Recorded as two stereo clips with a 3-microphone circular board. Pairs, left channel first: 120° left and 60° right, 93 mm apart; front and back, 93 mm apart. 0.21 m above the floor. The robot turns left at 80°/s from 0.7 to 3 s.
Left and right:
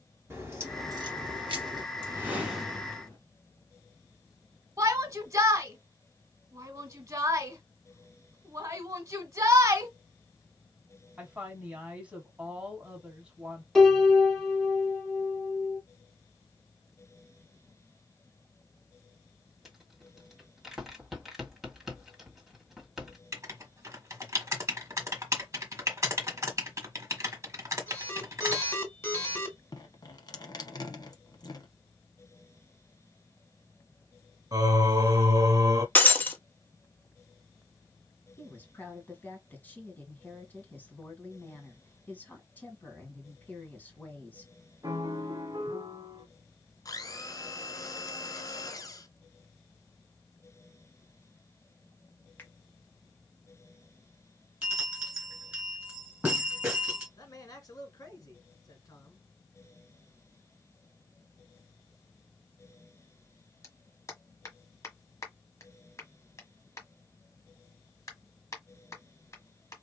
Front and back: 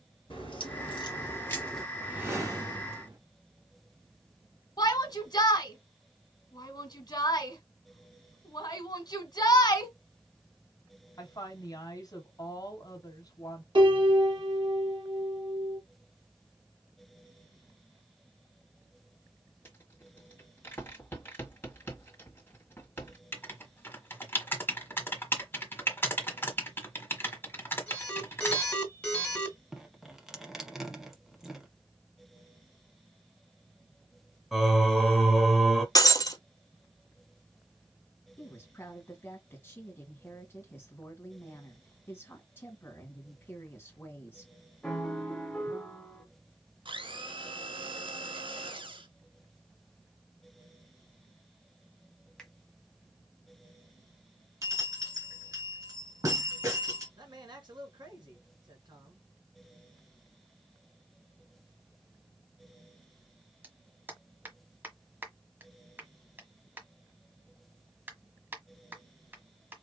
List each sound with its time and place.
0.3 s a crack: straight ahead, 3 m; by 1.8 s 90° right, 3 m
1.9 s a whoosh: 100° right, 2.5 m; by 3.2 s 175° left, 2.5 m
4.8 s a shout: 15° right, 1.9 m
11.2 s a woman speaking: 10° left, 1.8 m
13.8 s a piano: 155° right, 2 m
19.6 s a rattle: 25° left, 1.7 m
23.3 s writing: 45° right, 1.4 m
27.9 s an alarm: 70° left, 2 m
29.7 s dripping: 95° left, 1.0 m
34.5 s singing: 90° right, 1.3 m
36.0 s breaking glass: 50° left, 1.0 m
38.4 s a woman speaking: 55° left, 2 m
44.8 s a piano: 75° right, 1.0 m
46.9 s a blender: 165° left, 0.9 m
52.4 s a finger snap: 80° left, 1.4 m
54.6 s a bell: 135° right, 2.5 m
57.2 s a man speaking: 160° left, 2 m
63.6 s a clap: 130° left, 1.4 m